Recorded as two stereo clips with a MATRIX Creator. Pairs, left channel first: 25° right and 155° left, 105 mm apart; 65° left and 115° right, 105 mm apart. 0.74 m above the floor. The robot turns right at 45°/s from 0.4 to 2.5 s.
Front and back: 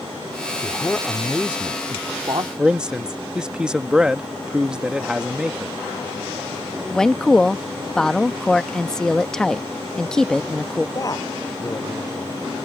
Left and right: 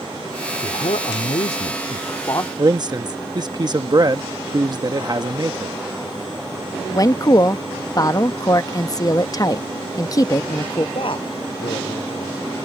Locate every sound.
0.6 s a man speaking: 35° left; by 2.5 s 125° left
2.6 s a man speaking: 125° right
6.9 s a woman speaking: 55° left
10.9 s a man speaking: 30° left